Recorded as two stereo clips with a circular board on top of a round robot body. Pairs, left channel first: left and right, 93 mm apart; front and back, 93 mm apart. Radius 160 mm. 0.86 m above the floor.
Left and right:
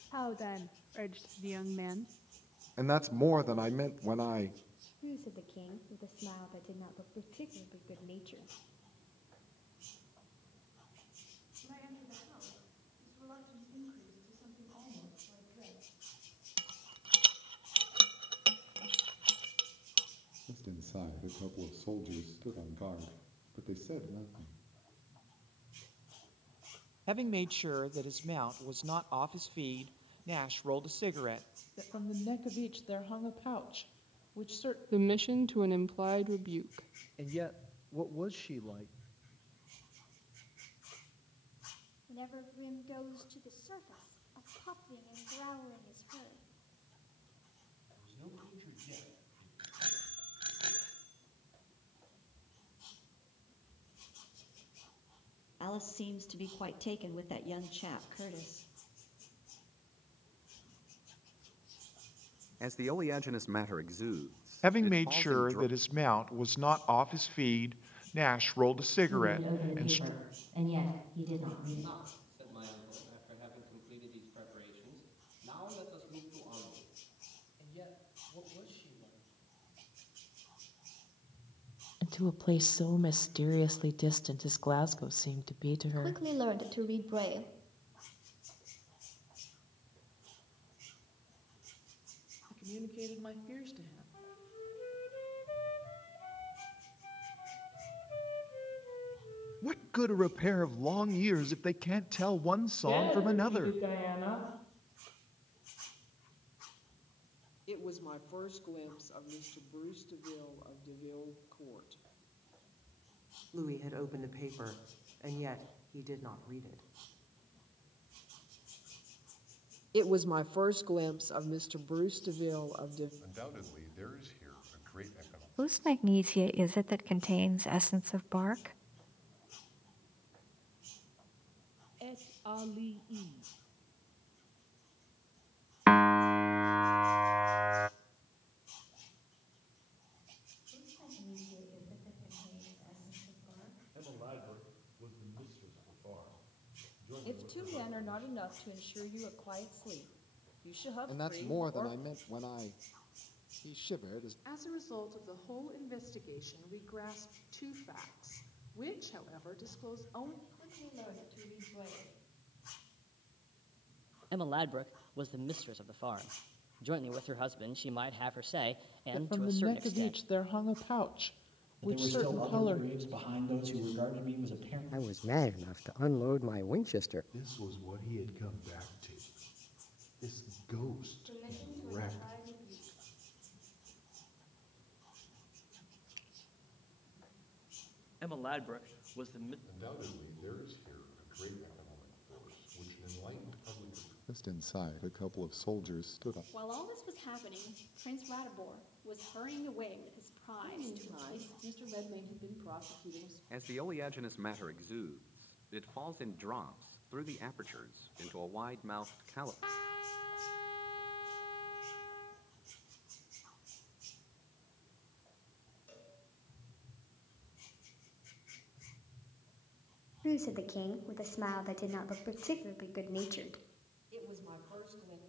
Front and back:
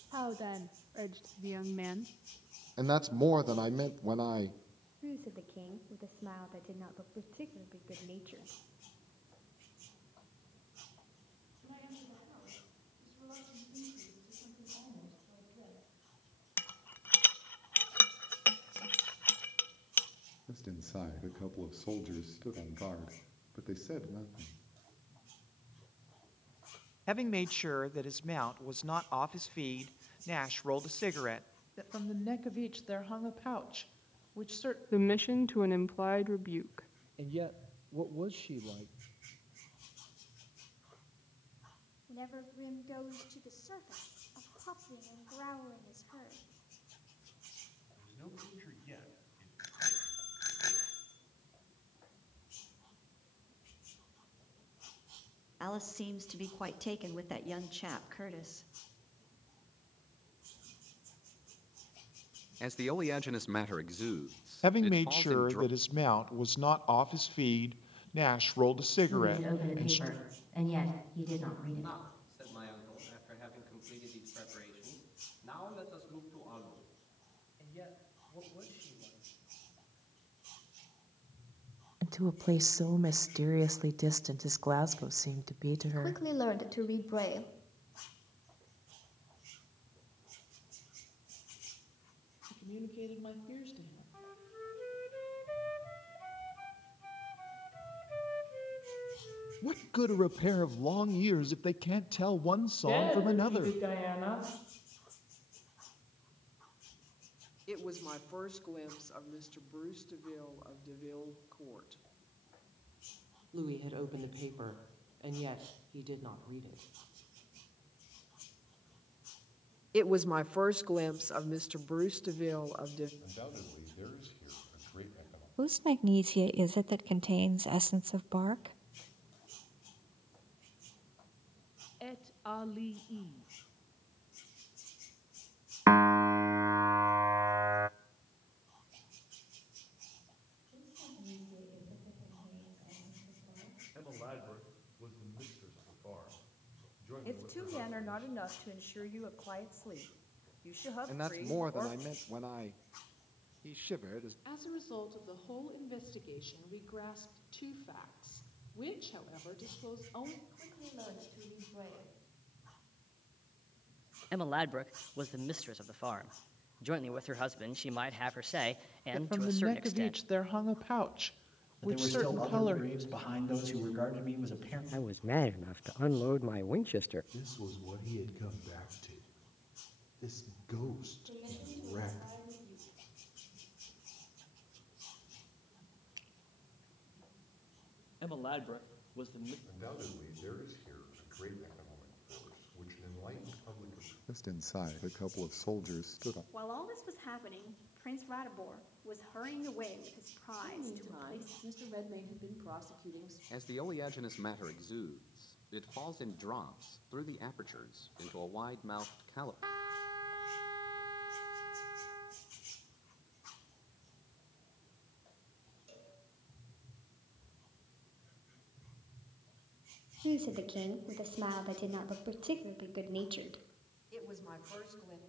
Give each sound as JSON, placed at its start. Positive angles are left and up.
{"t": 0.1, "sound": "a woman speaking", "azimuth_deg": 135, "distance_m": 1.2}
{"t": 2.8, "sound": "a man speaking", "azimuth_deg": -150, "distance_m": 1.1}
{"t": 5.0, "sound": "a woman speaking", "azimuth_deg": 110, "distance_m": 1.7}
{"t": 11.6, "sound": "a woman speaking", "azimuth_deg": -155, "distance_m": 9.0}
{"t": 16.6, "sound": "a rattle", "azimuth_deg": -70, "distance_m": 0.9}
{"t": 20.5, "sound": "a man speaking", "azimuth_deg": -95, "distance_m": 1.8}
{"t": 27.1, "sound": "a man speaking", "azimuth_deg": -80, "distance_m": 0.7}
{"t": 31.8, "sound": "a woman speaking", "azimuth_deg": 80, "distance_m": 2.0}
{"t": 34.9, "sound": "a woman speaking", "azimuth_deg": -70, "distance_m": 0.6}
{"t": 37.2, "sound": "a man speaking", "azimuth_deg": 180, "distance_m": 0.7}
{"t": 42.1, "sound": "a woman speaking", "azimuth_deg": 50, "distance_m": 2.5}
{"t": 48.0, "sound": "a man speaking", "azimuth_deg": -70, "distance_m": 7.0}
{"t": 49.6, "sound": "a bicycle bell", "azimuth_deg": -60, "distance_m": 5.0}
{"t": 55.6, "sound": "a woman speaking", "azimuth_deg": 90, "distance_m": 1.5}
{"t": 62.6, "sound": "a man speaking", "azimuth_deg": -85, "distance_m": 0.8}
{"t": 64.6, "sound": "a man speaking", "azimuth_deg": 15, "distance_m": 0.8}
{"t": 69.1, "sound": "a woman speaking", "azimuth_deg": -85, "distance_m": 6.5}
{"t": 71.8, "sound": "a man speaking", "azimuth_deg": -90, "distance_m": 7.5}
{"t": 77.6, "sound": "a man speaking", "azimuth_deg": 65, "distance_m": 6.5}
{"t": 82.0, "sound": "a woman speaking", "azimuth_deg": 125, "distance_m": 1.0}
{"t": 85.9, "sound": "a woman speaking", "azimuth_deg": -55, "distance_m": 2.5}
{"t": 92.5, "sound": "a woman speaking", "azimuth_deg": 0, "distance_m": 3.0}
{"t": 94.1, "sound": "a flute", "azimuth_deg": 90, "distance_m": 3.5}
{"t": 99.6, "sound": "a man speaking", "azimuth_deg": 10, "distance_m": 0.6}
{"t": 102.9, "sound": "a woman speaking", "azimuth_deg": 75, "distance_m": 4.5}
{"t": 107.7, "sound": "a woman speaking", "azimuth_deg": 85, "distance_m": 2.0}
{"t": 113.5, "sound": "a woman speaking", "azimuth_deg": -150, "distance_m": 2.5}
{"t": 119.9, "sound": "a woman speaking", "azimuth_deg": -100, "distance_m": 1.1}
{"t": 123.2, "sound": "a man speaking", "azimuth_deg": -5, "distance_m": 3.5}
{"t": 125.6, "sound": "a woman speaking", "azimuth_deg": -165, "distance_m": 0.6}
{"t": 132.0, "sound": "a woman speaking", "azimuth_deg": -85, "distance_m": 0.9}
{"t": 135.9, "sound": "a piano", "azimuth_deg": -160, "distance_m": 0.7}
{"t": 140.7, "sound": "a woman speaking", "azimuth_deg": 170, "distance_m": 6.5}
{"t": 143.9, "sound": "a man speaking", "azimuth_deg": -90, "distance_m": 4.0}
{"t": 147.2, "sound": "a woman speaking", "azimuth_deg": 65, "distance_m": 2.5}
{"t": 151.1, "sound": "a man speaking", "azimuth_deg": 110, "distance_m": 1.0}
{"t": 154.4, "sound": "a woman speaking", "azimuth_deg": 35, "distance_m": 2.5}
{"t": 160.4, "sound": "a woman speaking", "azimuth_deg": 120, "distance_m": 6.0}
{"t": 164.3, "sound": "a man speaking", "azimuth_deg": -95, "distance_m": 0.8}
{"t": 169.1, "sound": "a woman speaking", "azimuth_deg": 95, "distance_m": 1.2}
{"t": 171.8, "sound": "a man speaking", "azimuth_deg": -90, "distance_m": 7.5}
{"t": 174.9, "sound": "a man speaking", "azimuth_deg": 60, "distance_m": 0.6}
{"t": 177.3, "sound": "a man speaking", "azimuth_deg": 50, "distance_m": 3.0}
{"t": 181.3, "sound": "a woman speaking", "azimuth_deg": 150, "distance_m": 8.5}
{"t": 186.2, "sound": "a finger snap", "azimuth_deg": -135, "distance_m": 1.4}
{"t": 188.2, "sound": "a man speaking", "azimuth_deg": 5, "distance_m": 2.0}
{"t": 189.7, "sound": "a man speaking", "azimuth_deg": 60, "distance_m": 6.5}
{"t": 194.3, "sound": "a man speaking", "azimuth_deg": 55, "distance_m": 0.9}
{"t": 196.5, "sound": "a woman speaking", "azimuth_deg": 65, "distance_m": 3.0}
{"t": 200.6, "sound": "a woman speaking", "azimuth_deg": -125, "distance_m": 3.0}
{"t": 203.5, "sound": "a man speaking", "azimuth_deg": -25, "distance_m": 1.3}
{"t": 209.6, "sound": "a trumpet", "azimuth_deg": 130, "distance_m": 1.1}
{"t": 215.9, "sound": "a cowbell", "azimuth_deg": 165, "distance_m": 5.0}
{"t": 220.2, "sound": "a woman speaking", "azimuth_deg": 150, "distance_m": 2.5}
{"t": 224.1, "sound": "a woman speaking", "azimuth_deg": -85, "distance_m": 6.5}